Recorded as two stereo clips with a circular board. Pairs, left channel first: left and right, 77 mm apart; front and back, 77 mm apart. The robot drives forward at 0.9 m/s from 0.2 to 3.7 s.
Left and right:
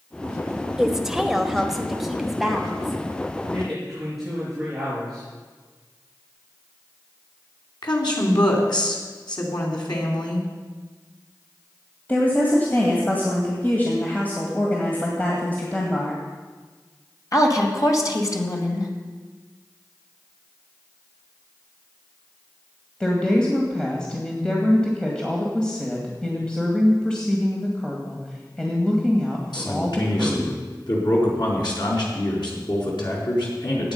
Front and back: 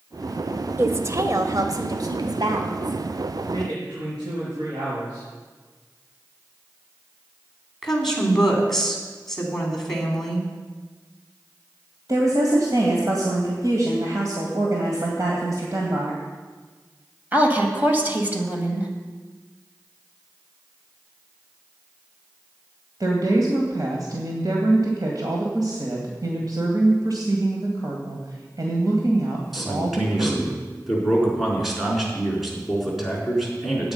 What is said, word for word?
Its tail helps it to keep its balance. Make it between two and three hours. Comes from books, said one of the family. There was no such thing as bustle and confusion in a household organized like that of Mister Dunbar. Alec had a coarse taste in women. Their days were passed in endeavoring to catch all that was said, in observing the proceeding of the Cardinal, and in looking out for all the... Simultaneously, there broke upon the astonished ears of both attackers and attackers.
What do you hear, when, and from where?
0.8 s a woman speaking: 165° right, 1.0 m; by 3.0 s 175° right, 2.5 m
3.5 s a man speaking: 175° right, 6 m
7.8 s a woman speaking: 85° left, 3.5 m
12.1 s a woman speaking: 155° left, 2 m
17.3 s a woman speaking: 115° left, 2.5 m
23.0 s a woman speaking: 170° left, 2 m
29.5 s a man speaking: 90° left, 4.5 m